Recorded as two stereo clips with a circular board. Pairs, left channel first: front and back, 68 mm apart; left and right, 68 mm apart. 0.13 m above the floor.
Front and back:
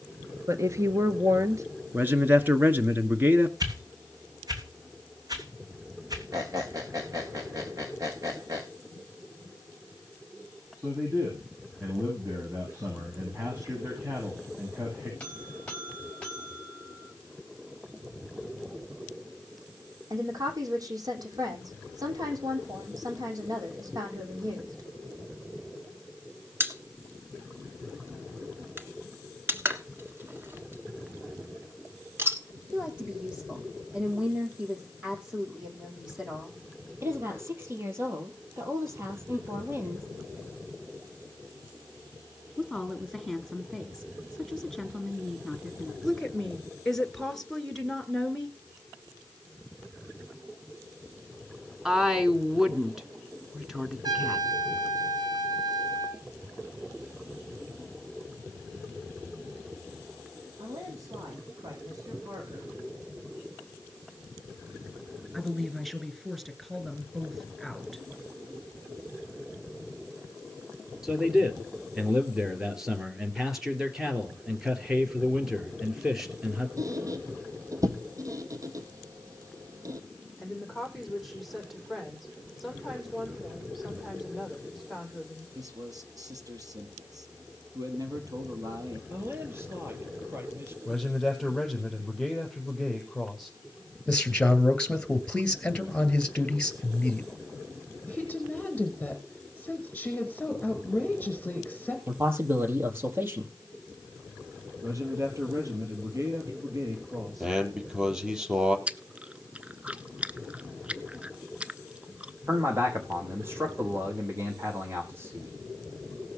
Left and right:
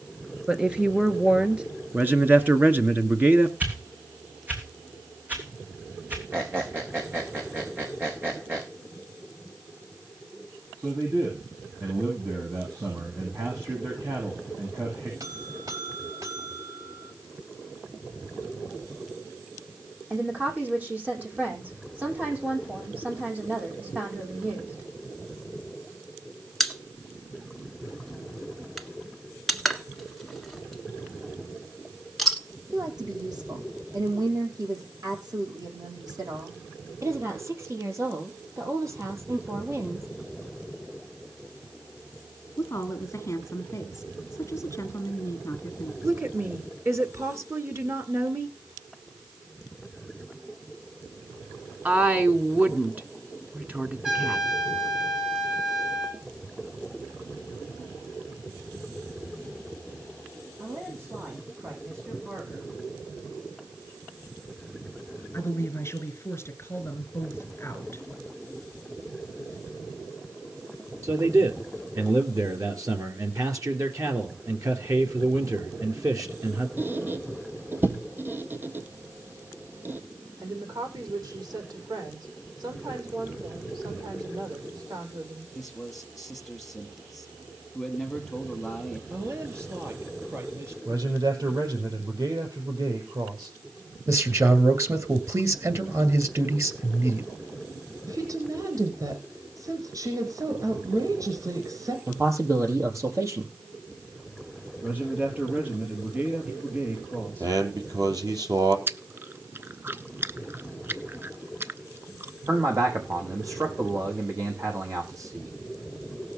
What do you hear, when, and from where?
0.5 s a woman speaking: 165° right, 1.7 m
1.9 s a man speaking: 135° right, 1.7 m
3.6 s a whoosh: 155° right, 3 m
6.3 s a squeak: 150° right, 5.5 m
10.8 s a man speaking: 120° right, 8.5 m
15.2 s a buzzer: 75° right, 3.5 m
20.1 s a woman speaking: 155° right, 6 m
26.6 s a pop: 175° left, 1.6 m
32.7 s a woman speaking: 105° right, 6 m
37.0 s a woman speaking: 130° right, 4.5 m
42.6 s a woman speaking: 90° left, 1.6 m
46.0 s a woman speaking: 80° right, 1.7 m
51.9 s a woman speaking: 105° right, 1.5 m
54.0 s a trumpet: 175° right, 3 m
60.6 s a man speaking: 145° right, 8.5 m
65.3 s a woman speaking: 90° left, 2 m
71.0 s a man speaking: 100° right, 3 m
76.8 s a squeak: 150° right, 1.7 m
80.4 s a woman speaking: 90° right, 5.5 m
85.5 s a man speaking: 175° left, 3 m
89.1 s a man speaking: 135° right, 3 m
90.8 s a man speaking: 85° right, 4.5 m
94.1 s a man speaking: 70° right, 2.5 m
98.1 s a woman speaking: 65° right, 5.5 m
102.1 s a man speaking: 125° right, 3.5 m
104.8 s a man speaking: 150° right, 3.5 m
107.4 s a man speaking: 100° right, 3.5 m
108.9 s chewing: 120° right, 0.6 m
112.5 s a man speaking: 125° right, 6.5 m